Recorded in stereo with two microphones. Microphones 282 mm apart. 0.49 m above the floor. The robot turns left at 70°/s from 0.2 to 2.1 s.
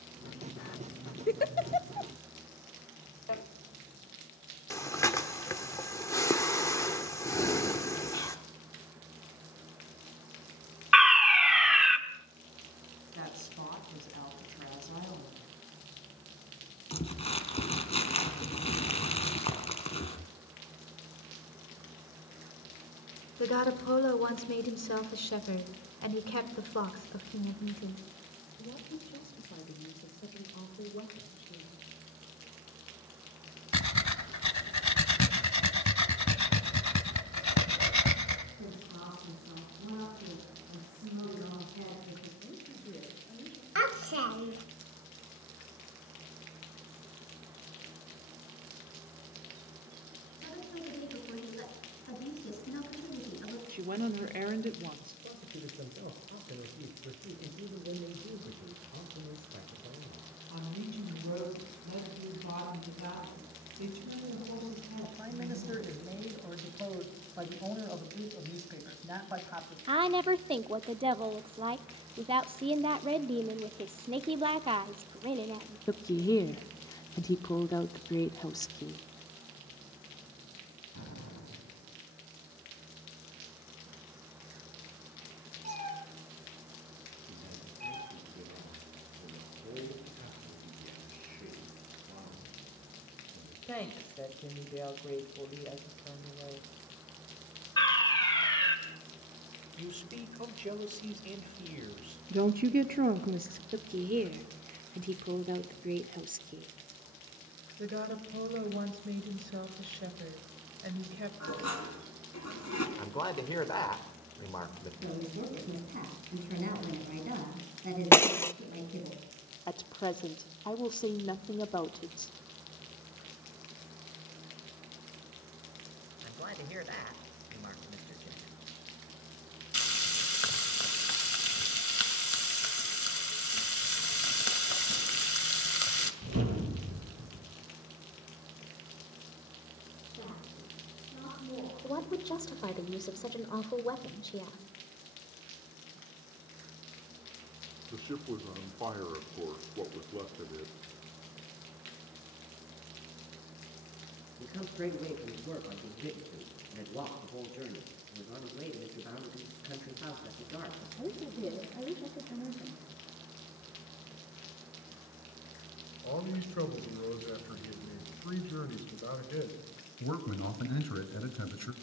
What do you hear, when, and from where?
1.3 s a giggle: 35° left (ahead or behind), 0.5 m; by 2.1 s 15° left (ahead or behind), 0.5 m
3.3 s a drawer: 55° left (ahead or behind), 1.1 m
4.7 s breathing: 10° left (ahead or behind), 1.5 m
8.1 s whispering: 15° left (ahead or behind), 0.8 m
10.9 s a fire alarm: centre (ahead or behind), 1.9 m
13.2 s a woman speaking: 50° right (ahead or behind), 3.5 m
16.9 s crumpling: 20° left (ahead or behind), 2 m
23.4 s a woman speaking: 65° left (ahead or behind), 1.4 m
28.6 s a woman speaking: 45° left (ahead or behind), 2.5 m
33.7 s breathing: 90° left, 1.2 m
38.6 s a woman speaking: 80° right, 7 m
42.4 s a woman speaking: 5° left (ahead or behind), 7 m
43.8 s a child speaking: 50° right (ahead or behind), 1.5 m
50.4 s a woman speaking: 50° left (ahead or behind), 5 m
53.7 s a woman speaking: 30° right (ahead or behind), 1.1 m
55.2 s a man speaking: 45° right (ahead or behind), 2 m
60.5 s a woman speaking: 70° right (ahead or behind), 10 m
65.0 s a man speaking: 10° right (ahead or behind), 3 m
69.9 s a woman speaking: 20° right (ahead or behind), 0.7 m
75.9 s a woman speaking: 15° left (ahead or behind), 0.7 m
81.0 s an explosion: 75° right (ahead or behind), 3 m
85.6 s a cat meowing: 25° right (ahead or behind), 5.5 m
87.3 s a man speaking: 30° right (ahead or behind), 7.5 m
93.7 s a woman speaking: 5° left (ahead or behind), 1.9 m
97.8 s a fire alarm: 15° left (ahead or behind), 3.5 m
99.8 s a man speaking: 25° right (ahead or behind), 2 m
102.3 s a woman speaking: 30° right (ahead or behind), 0.7 m
103.7 s a woman speaking: 30° right (ahead or behind), 1.2 m
107.8 s a woman speaking: 45° right (ahead or behind), 2.0 m
111.4 s dishes clattering: 65° left (ahead or behind), 3.5 m
113.0 s a man speaking: 15° left (ahead or behind), 2 m
115.0 s a woman speaking: 30° right (ahead or behind), 5 m
118.1 s breaking glass: 10° left (ahead or behind), 0.6 m
119.7 s a woman speaking: 15° left (ahead or behind), 0.8 m
126.2 s a man speaking: 40° right (ahead or behind), 2 m
129.7 s frying: 50° left (ahead or behind), 2.5 m
136.2 s a whoosh: 60° right (ahead or behind), 5.5 m
140.2 s a woman speaking: 15° left (ahead or behind), 8 m
141.8 s a woman speaking: 15° left (ahead or behind), 1.7 m
147.9 s a man speaking: 15° right (ahead or behind), 1.4 m
154.4 s a man speaking: 5° right (ahead or behind), 6 m
161.0 s a woman speaking: 5° right (ahead or behind), 8 m
166.0 s a man speaking: 60° left (ahead or behind), 2.5 m
170.0 s a man speaking: 65° left (ahead or behind), 2 m